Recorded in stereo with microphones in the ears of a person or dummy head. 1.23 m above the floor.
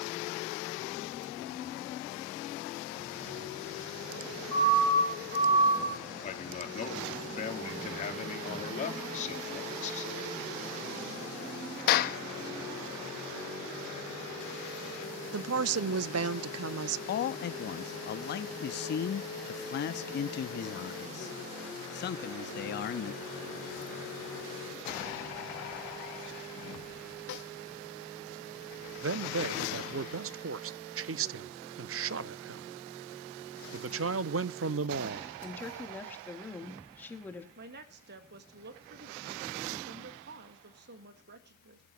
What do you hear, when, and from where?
4.5 s a siren: 65° right (ahead or behind), 8 m; by 6.1 s 55° right (ahead or behind), 7.5 m
6.2 s a man speaking: 40° left (ahead or behind), 2.5 m
11.9 s a clap: 50° left (ahead or behind), 0.9 m
15.3 s a woman speaking: 70° right (ahead or behind), 0.5 m
17.1 s a man speaking: 55° left (ahead or behind), 0.5 m
27.3 s a snare drum: 60° left (ahead or behind), 1.8 m
29.0 s a man speaking: 60° right (ahead or behind), 0.6 m
35.4 s a woman speaking: 10° left (ahead or behind), 2 m
37.6 s a woman speaking: 55° right (ahead or behind), 1.5 m